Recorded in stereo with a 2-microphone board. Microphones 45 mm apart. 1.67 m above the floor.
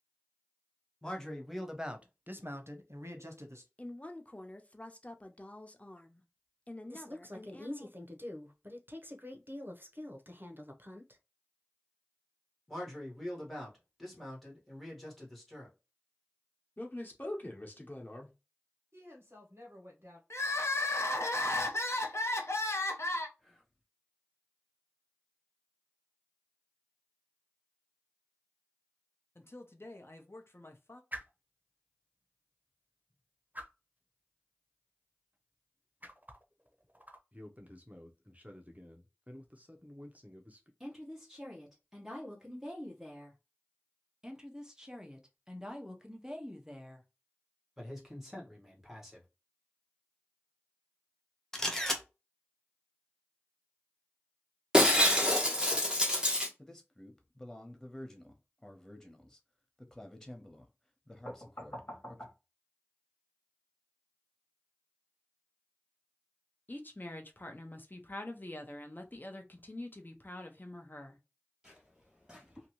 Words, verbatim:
Marjorie wheeled about, dismounted, and readjusted the... In one corner thrust up a doll's arm. In another, this looks like an, an easy thing to do, but it takes a great deal of skill to handle a punt. Marjorie wheeled about, dismounted, and readjusted the stirrup. Nobly spoken, Mister Glenarm. He himself never went down... Until today, I have worked for my fa- He opened his mouth and shut it again, then with a sudden wincing of his feet. Enter this chariot, and I will convey you there. Enter this chariot, and I will convey you there. But his consent remained passive. To this group belonged the virginal, or virginals, the clavicembalo, the harpsichord, or... Each marriage partner must be proud of the other and let the other continue to be proud of him or her.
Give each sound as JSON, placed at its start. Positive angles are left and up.
{"t": 1.0, "sound": "a man speaking", "side_deg": 15, "distance_m": 0.9}
{"t": 3.8, "sound": "a woman speaking", "side_deg": 25, "distance_m": 0.5}
{"t": 6.9, "sound": "a woman speaking", "side_deg": -45, "distance_m": 0.6}
{"t": 12.7, "sound": "a man speaking", "side_deg": 5, "distance_m": 1.6}
{"t": 16.8, "sound": "a man speaking", "side_deg": 40, "distance_m": 0.9}
{"t": 18.9, "sound": "a woman speaking", "side_deg": -55, "distance_m": 1.1}
{"t": 20.3, "sound": "crying", "side_deg": 75, "distance_m": 0.6}
{"t": 23.4, "sound": "whispering", "side_deg": 0, "distance_m": 1.5}
{"t": 29.4, "sound": "a man speaking", "side_deg": 60, "distance_m": 0.7}
{"t": 31.1, "sound": "a whoosh", "side_deg": -40, "distance_m": 0.5}
{"t": 37.3, "sound": "a man speaking", "side_deg": -30, "distance_m": 0.6}
{"t": 40.8, "sound": "a woman speaking", "side_deg": -5, "distance_m": 1.1}
{"t": 44.2, "sound": "a woman speaking", "side_deg": -10, "distance_m": 0.7}
{"t": 47.8, "sound": "a man speaking", "side_deg": -5, "distance_m": 1.3}
{"t": 51.5, "sound": "a camera shutter", "side_deg": 10, "distance_m": 0.7}
{"t": 54.7, "sound": "breaking glass", "side_deg": -15, "distance_m": 0.8}
{"t": 56.6, "sound": "a man speaking", "side_deg": 10, "distance_m": 0.8}
{"t": 61.2, "sound": "knocking", "side_deg": 75, "distance_m": 1.3}
{"t": 66.7, "sound": "a woman speaking", "side_deg": 45, "distance_m": 0.6}
{"t": 71.6, "sound": "footsteps", "side_deg": -10, "distance_m": 1.8}